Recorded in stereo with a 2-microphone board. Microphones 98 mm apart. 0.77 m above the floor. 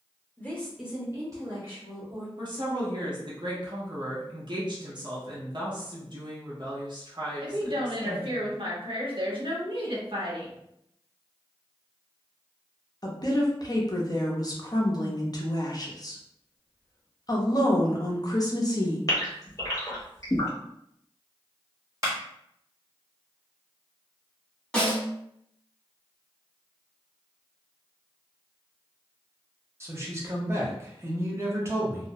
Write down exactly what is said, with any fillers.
For several years, the great conqueror engaged himself in thus subduing rebellious If tribes you and don't interfere with expanding. my prayers, there's no need at fighting. A bit of paper there was crumbling into ashes. Alone on Christmas Eve, So she's come back, and you never told me.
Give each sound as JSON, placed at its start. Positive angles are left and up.
{"t": 0.4, "sound": "a woman speaking", "side_deg": 20, "distance_m": 0.8}
{"t": 2.4, "sound": "a woman speaking", "side_deg": -50, "distance_m": 0.7}
{"t": 7.4, "sound": "a woman speaking", "side_deg": -60, "distance_m": 0.9}
{"t": 13.0, "sound": "a woman speaking", "side_deg": 40, "distance_m": 0.6}
{"t": 19.1, "sound": "a gasp", "side_deg": 35, "distance_m": 0.9}
{"t": 22.0, "sound": "a clap", "side_deg": -30, "distance_m": 1.1}
{"t": 24.7, "sound": "a snare drum", "side_deg": 5, "distance_m": 1.1}
{"t": 29.8, "sound": "a man speaking", "side_deg": -30, "distance_m": 0.7}